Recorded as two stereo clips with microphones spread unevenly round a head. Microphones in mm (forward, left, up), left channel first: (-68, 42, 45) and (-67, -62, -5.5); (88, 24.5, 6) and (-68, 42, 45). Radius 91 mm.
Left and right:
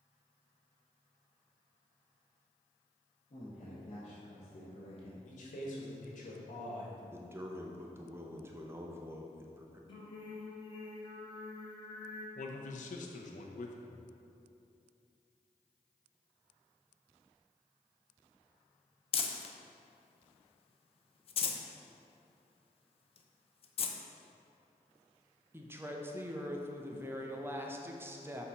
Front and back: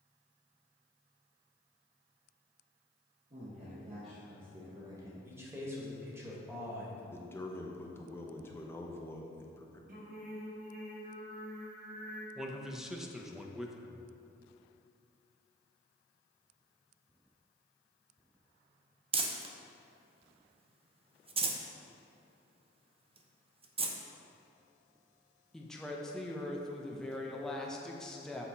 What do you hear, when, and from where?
3.3 s a man speaking: 120° left, 1.8 m; by 5.2 s 90° left, 0.9 m
5.2 s a man speaking: 95° left, 1.6 m
7.1 s a man speaking: 65° right, 0.6 m
9.9 s singing: 135° left, 1.7 m
12.3 s a man speaking: 75° left, 0.8 m
19.1 s crumpling: 125° left, 0.6 m
25.5 s a woman speaking: 75° right, 0.6 m